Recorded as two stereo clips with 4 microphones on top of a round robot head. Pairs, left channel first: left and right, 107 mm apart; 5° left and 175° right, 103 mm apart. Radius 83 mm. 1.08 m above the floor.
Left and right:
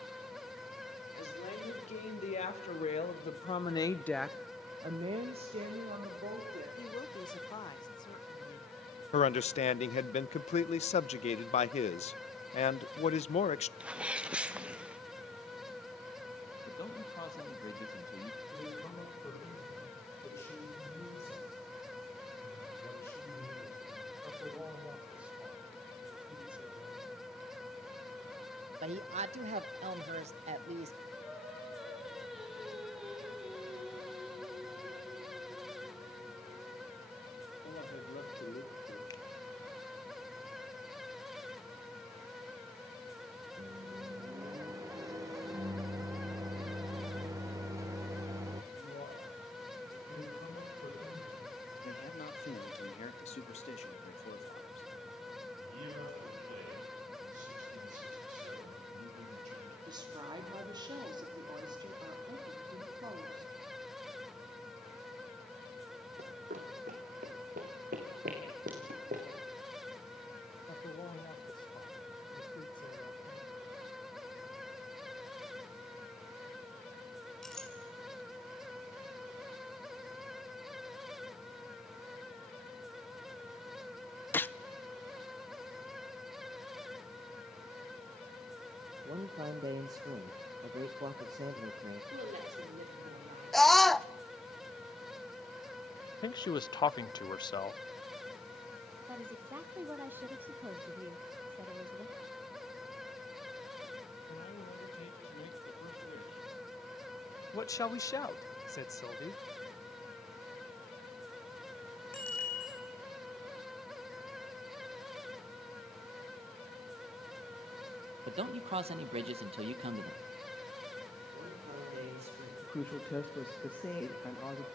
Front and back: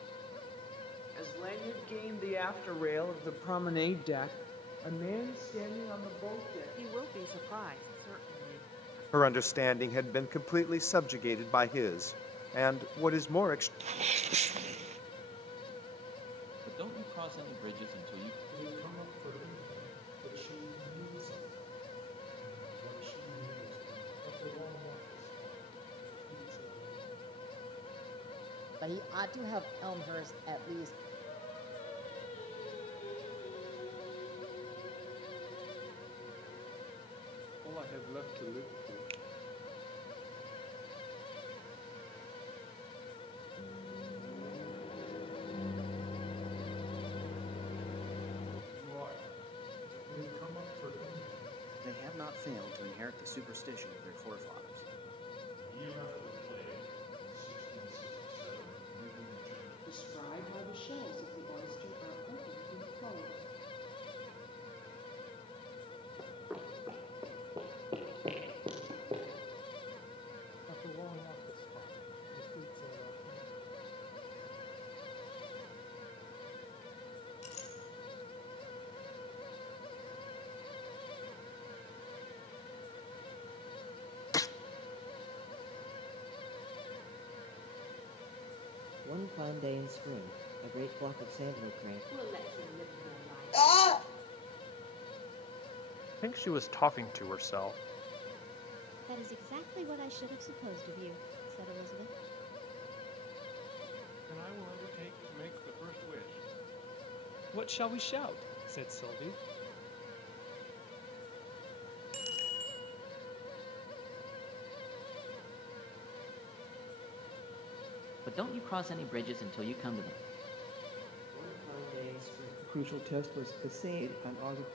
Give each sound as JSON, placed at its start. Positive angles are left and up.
{"t": 1.1, "sound": "a woman speaking", "azimuth_deg": 85, "distance_m": 4.0}
{"t": 6.8, "sound": "a woman speaking", "azimuth_deg": 115, "distance_m": 0.9}
{"t": 9.1, "sound": "a man speaking", "azimuth_deg": 70, "distance_m": 0.5}
{"t": 13.8, "sound": "a sneeze", "azimuth_deg": -170, "distance_m": 0.7}
{"t": 16.7, "sound": "a man speaking", "azimuth_deg": 150, "distance_m": 1.4}
{"t": 18.5, "sound": "a man speaking", "azimuth_deg": 160, "distance_m": 6.0}
{"t": 24.2, "sound": "a man speaking", "azimuth_deg": -10, "distance_m": 5.0}
{"t": 28.8, "sound": "a woman speaking", "azimuth_deg": -115, "distance_m": 0.8}
{"t": 31.1, "sound": "singing", "azimuth_deg": -5, "distance_m": 5.5}
{"t": 37.6, "sound": "a man speaking", "azimuth_deg": 105, "distance_m": 3.0}
{"t": 39.1, "sound": "a finger snap", "azimuth_deg": 155, "distance_m": 0.7}
{"t": 43.6, "sound": "a microwave", "azimuth_deg": -30, "distance_m": 0.8}
{"t": 48.7, "sound": "a man speaking", "azimuth_deg": 110, "distance_m": 9.0}
{"t": 50.1, "sound": "a man speaking", "azimuth_deg": 130, "distance_m": 5.0}
{"t": 51.8, "sound": "a man speaking", "azimuth_deg": 120, "distance_m": 1.4}
{"t": 55.6, "sound": "a man speaking", "azimuth_deg": -105, "distance_m": 9.5}
{"t": 59.9, "sound": "a woman speaking", "azimuth_deg": -40, "distance_m": 3.5}
{"t": 66.2, "sound": "running footsteps", "azimuth_deg": -85, "distance_m": 2.0}
{"t": 70.7, "sound": "a man speaking", "azimuth_deg": 45, "distance_m": 1.1}
{"t": 77.4, "sound": "a clink", "azimuth_deg": 5, "distance_m": 5.0}
{"t": 84.3, "sound": "a gunshot", "azimuth_deg": 30, "distance_m": 0.7}
{"t": 89.0, "sound": "a man speaking", "azimuth_deg": -150, "distance_m": 0.9}
{"t": 92.1, "sound": "a woman speaking", "azimuth_deg": -95, "distance_m": 3.5}
{"t": 93.5, "sound": "a scream", "azimuth_deg": 0, "distance_m": 0.6}
{"t": 96.2, "sound": "a man speaking", "azimuth_deg": 60, "distance_m": 0.5}
{"t": 99.1, "sound": "a woman speaking", "azimuth_deg": -165, "distance_m": 0.6}
{"t": 104.3, "sound": "a man speaking", "azimuth_deg": 115, "distance_m": 2.0}
{"t": 107.5, "sound": "a man speaking", "azimuth_deg": 30, "distance_m": 0.7}
{"t": 112.1, "sound": "a bicycle bell", "azimuth_deg": 165, "distance_m": 5.0}
{"t": 118.3, "sound": "a man speaking", "azimuth_deg": -75, "distance_m": 1.2}
{"t": 121.3, "sound": "a man speaking", "azimuth_deg": -125, "distance_m": 4.5}
{"t": 122.6, "sound": "a man speaking", "azimuth_deg": 165, "distance_m": 1.1}